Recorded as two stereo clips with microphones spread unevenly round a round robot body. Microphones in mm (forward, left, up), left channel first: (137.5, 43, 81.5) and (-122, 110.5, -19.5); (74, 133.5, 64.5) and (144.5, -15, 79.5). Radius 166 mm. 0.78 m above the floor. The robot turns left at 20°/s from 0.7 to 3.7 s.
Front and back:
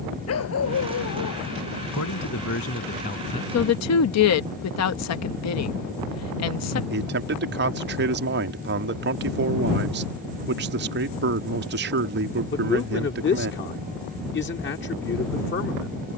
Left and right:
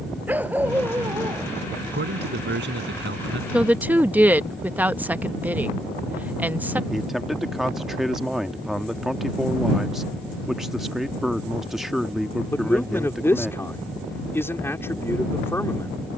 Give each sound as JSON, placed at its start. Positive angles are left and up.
{"t": 0.3, "sound": "a dog barking", "azimuth_deg": 15}
{"t": 1.9, "sound": "a man speaking", "azimuth_deg": -55}
{"t": 3.5, "sound": "a woman speaking", "azimuth_deg": 20}
{"t": 6.9, "sound": "a man speaking", "azimuth_deg": -155}
{"t": 12.5, "sound": "a man speaking", "azimuth_deg": 40}